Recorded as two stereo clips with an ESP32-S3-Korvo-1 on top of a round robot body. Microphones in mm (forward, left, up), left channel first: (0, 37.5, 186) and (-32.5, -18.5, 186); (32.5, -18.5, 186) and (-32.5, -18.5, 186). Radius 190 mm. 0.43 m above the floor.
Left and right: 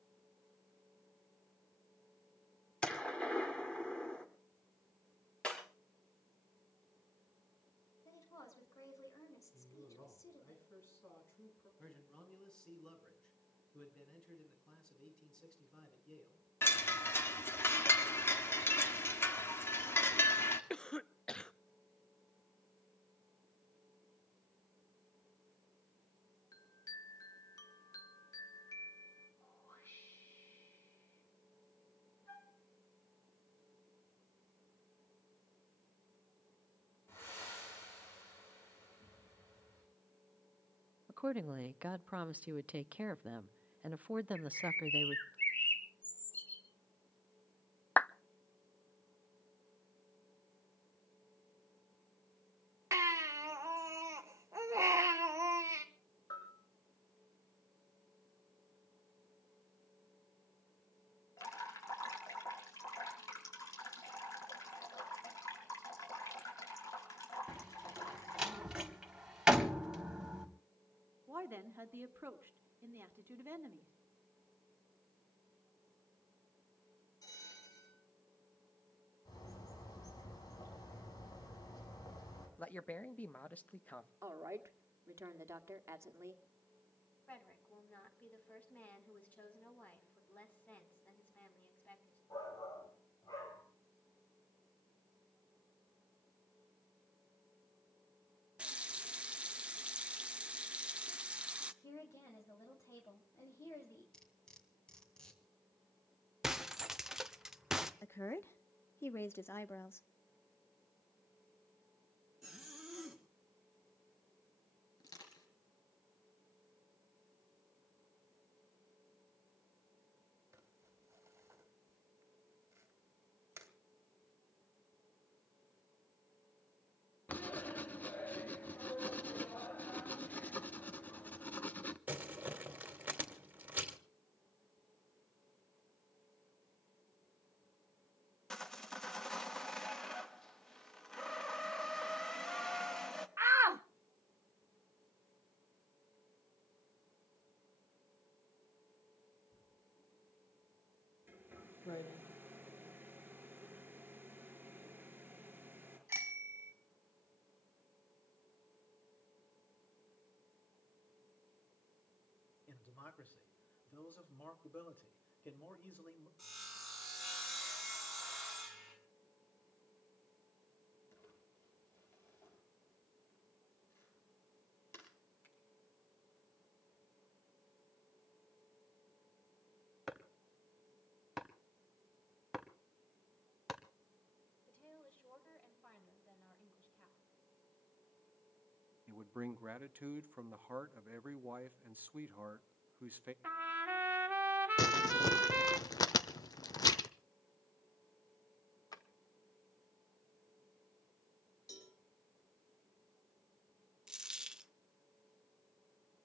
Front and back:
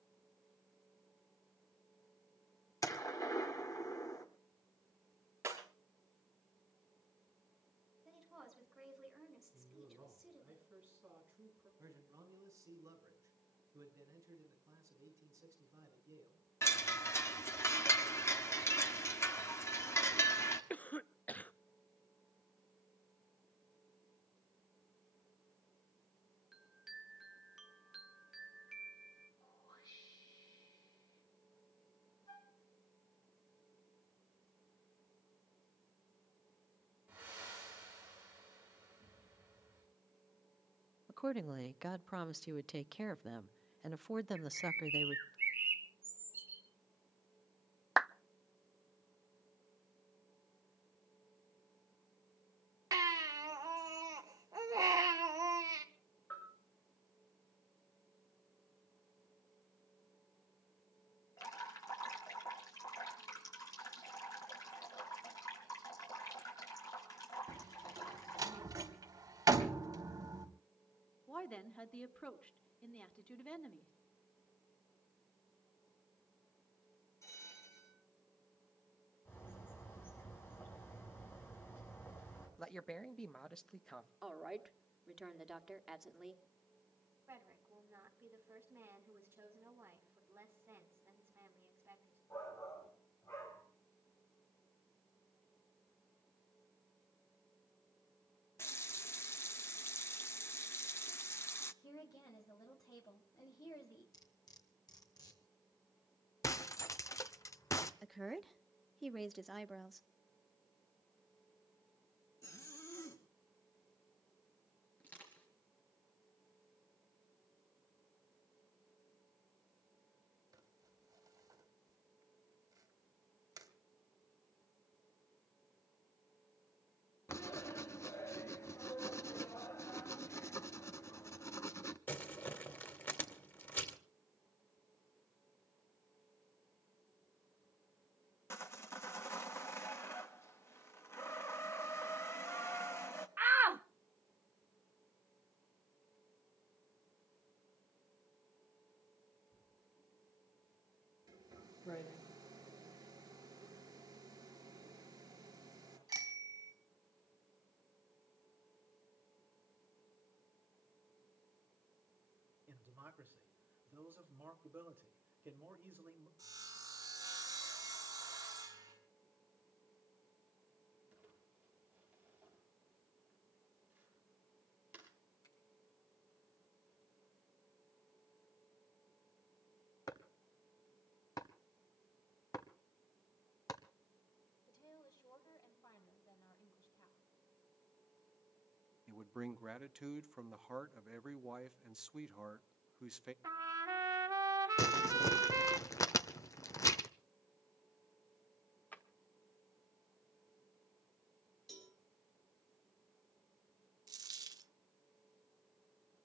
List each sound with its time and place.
2.8 s a gunshot: 10° right, 2.5 m
5.4 s breaking glass: 135° left, 5.5 m
8.1 s a woman speaking: 95° left, 6 m
9.5 s a man speaking: 110° left, 9.5 m
11.8 s a man speaking: 135° left, 8 m
16.6 s a chime: 25° left, 1.9 m
20.7 s a cough: 5° left, 0.7 m
26.5 s a chime: 95° left, 0.7 m
29.4 s a whoosh: 5° left, 3.5 m
32.3 s a flute: straight ahead, 2.5 m
37.1 s breathing: 110° left, 9.5 m
41.1 s a woman speaking: 90° right, 0.7 m
44.4 s a bird: 120° left, 1.4 m
48.0 s a clap: 100° left, 0.6 m
52.9 s a baby crying: 160° right, 1.6 m
56.3 s a bell: 60° left, 6.5 m
61.4 s dripping: 25° left, 5 m
67.5 s a door slam: 160° left, 3.5 m
71.3 s a woman speaking: 70° right, 1.9 m
77.2 s a bell: 40° left, 8.5 m
79.2 s a bird: 55° left, 6.5 m
82.6 s a man speaking: 65° left, 1.1 m
84.2 s a woman speaking: 100° right, 1.9 m
87.3 s a woman speaking: 125° left, 4.5 m
92.3 s a shout: 40° left, 3.5 m
98.6 s a running tap: 50° right, 0.9 m
101.8 s a woman speaking: 20° left, 3.5 m
104.1 s cutlery clinking: 20° right, 2.5 m
106.4 s breaking glass: 40° right, 0.9 m
108.0 s a woman speaking: 90° left, 1.2 m
112.4 s a zipper: 35° right, 3.5 m
115.0 s crushing: 65° left, 4.5 m
120.5 s crumpling: 165° right, 3 m
127.3 s writing: 10° left, 1.1 m
132.1 s crumpling: 55° right, 2.5 m
138.5 s sawing: 20° right, 1.5 m
143.4 s a shout: 135° right, 0.9 m
149.5 s writing: 50° left, 4 m
151.3 s a hair dryer: straight behind, 5 m
156.1 s a bicycle bell: 175° right, 3.5 m
162.7 s a man speaking: 120° left, 2.5 m
166.4 s sawing: 150° left, 8 m
171.1 s crumpling: 110° left, 6 m
175.4 s a finger snap: straight ahead, 7 m
180.1 s chopping: 30° right, 1.3 m
184.7 s a woman speaking: 10° right, 5 m
189.1 s a man speaking: 110° right, 1.0 m
193.4 s a trumpet: straight behind, 1.9 m
194.8 s crumpling: 40° left, 0.7 m
198.9 s a drawer: 60° left, 1.2 m
201.7 s a cowbell: 85° left, 5 m
204.1 s a dropped coin: 160° left, 0.5 m